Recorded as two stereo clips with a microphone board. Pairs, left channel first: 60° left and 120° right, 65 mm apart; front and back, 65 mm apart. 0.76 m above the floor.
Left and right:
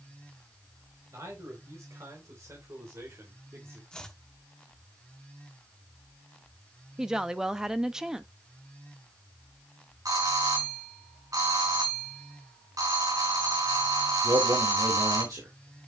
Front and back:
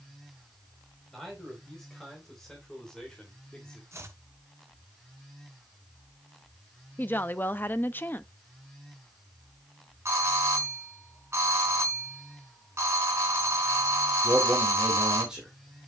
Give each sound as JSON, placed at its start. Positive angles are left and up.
{"t": 1.1, "sound": "a man speaking", "azimuth_deg": -85, "distance_m": 4.0}
{"t": 3.9, "sound": "chopping", "azimuth_deg": 140, "distance_m": 1.1}
{"t": 7.0, "sound": "a woman speaking", "azimuth_deg": -45, "distance_m": 0.5}
{"t": 10.1, "sound": "a doorbell", "azimuth_deg": -135, "distance_m": 5.0}
{"t": 14.2, "sound": "a man speaking", "azimuth_deg": -105, "distance_m": 2.5}